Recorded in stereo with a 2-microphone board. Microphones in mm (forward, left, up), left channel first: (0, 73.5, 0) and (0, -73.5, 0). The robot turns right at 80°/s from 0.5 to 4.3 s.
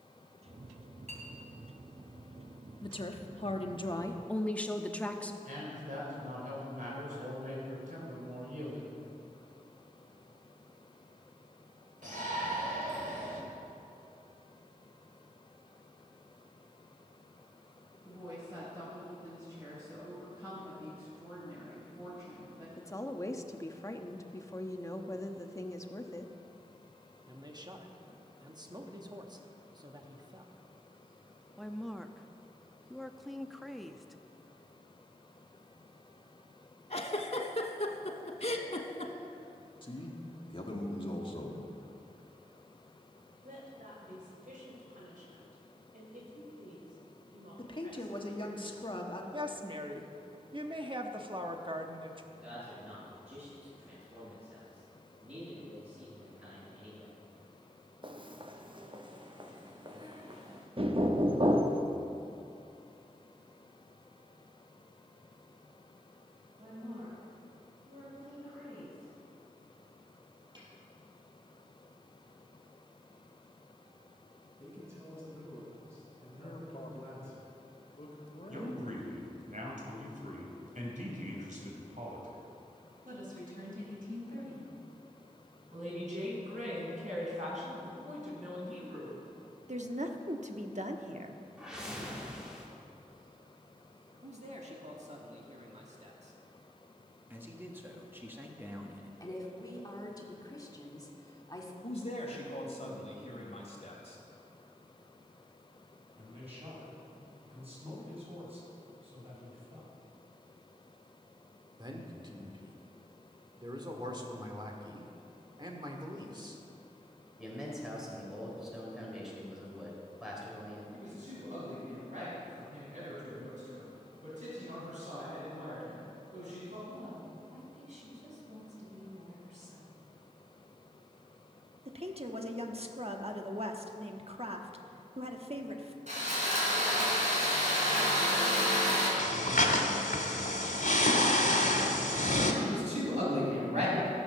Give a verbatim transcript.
The turf, hard and dry, only showed the tracks. And that's not helping matters or make your timber more yielding. The boy sat doubled in his chair, so overcome by the extraordinary fortune that... It's all a waste to be frightened before you know whether the thing is worth it. And they shot him, and smote his horse, so that he fell. Why, Mark, you are clean crazed. See, the other one was also. Let that be sufficient punishment, and if you please, you won't. The painter was a young scrub. Yes, Mary. You may have the flower garden at your... Gods are not magicians who transform themselves. Neither do they seem to be kind anyway. Lady Jane Grey carried fashion to the point of knowing Hebrew. There's nothing to be done here. Who's there? She called suddenly, hearing my steps. As he did so, she sank down and... And if we are to be Christians, I... Who's there? She called suddenly, hearing my steps. And they shot him, and smote his horse, so that he fell. Then continued he, there is a horse for my lackey, and my valise. The immense house on the old stone foundation was of wood, plastered only in. It was too ugly to be ragged for him ever to approach her. But Titty on her side admired him, though she thought no. I think she just wants to be near her son. The painter was a young scrub out of the West named Kraft, who had a favorite. It was too ugly to be ragged.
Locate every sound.
1.1 s a clink: 60° right (ahead or behind), 3 m; by 1.3 s 45° right (ahead or behind), 3 m
2.8 s a woman speaking: 45° left, 0.7 m; by 5.3 s 165° left, 0.7 m
5.5 s a man speaking: 70° right (ahead or behind), 3.5 m
12.0 s a shout: 70° right (ahead or behind), 3 m
18.1 s a woman speaking: 20° right (ahead or behind), 3.5 m
22.8 s a woman speaking: 20° left (ahead or behind), 0.7 m
27.3 s a man speaking: 30° right (ahead or behind), 0.9 m
31.6 s a woman speaking: centre (ahead or behind), 0.6 m
36.9 s a giggle: 50° left (ahead or behind), 1.0 m
39.8 s a man speaking: 40° left (ahead or behind), 1.6 m
43.4 s a woman speaking: 70° right (ahead or behind), 2.5 m
47.6 s a woman speaking: 35° left (ahead or behind), 1.2 m
49.3 s a woman speaking: 35° right (ahead or behind), 0.9 m
52.3 s a man speaking: 50° right (ahead or behind), 5.5 m
58.0 s footsteps: 35° right (ahead or behind), 1.0 m; by 60.7 s 30° right (ahead or behind), 2 m
60.8 s knocking: 40° right (ahead or behind), 0.8 m
66.6 s a woman speaking: 50° right (ahead or behind), 4.5 m
70.5 s a snare drum: 35° right (ahead or behind), 3.5 m
74.6 s a man speaking: 20° right (ahead or behind), 5.5 m
76.4 s a man speaking: 50° left (ahead or behind), 2.5 m
78.5 s a man speaking: 65° right (ahead or behind), 3.5 m
83.0 s a woman speaking: 75° right (ahead or behind), 4 m
85.7 s a woman speaking: 60° right (ahead or behind), 5 m
89.7 s a woman speaking: 55° right (ahead or behind), 1.0 m
91.6 s a whoosh: 5° right (ahead or behind), 2 m
94.2 s a man speaking: 50° right (ahead or behind), 1.4 m
97.3 s a man speaking: 15° right (ahead or behind), 1.2 m
99.2 s a woman speaking: 25° left (ahead or behind), 1.8 m
101.8 s a man speaking: 50° left (ahead or behind), 3 m
106.1 s a man speaking: 45° right (ahead or behind), 5.5 m
111.8 s a man speaking: 30° right (ahead or behind), 1.7 m
117.4 s a man speaking: 5° right (ahead or behind), 3.5 m
120.9 s a man speaking: 60° right (ahead or behind), 4.5 m
126.9 s a woman speaking: 60° right (ahead or behind), 4.5 m
131.8 s a woman speaking: 45° right (ahead or behind), 1.0 m
136.1 s sawing: 55° right (ahead or behind), 4.5 m
139.2 s breathing: 70° left (ahead or behind), 1.5 m
142.6 s a man speaking: 55° right (ahead or behind), 5 m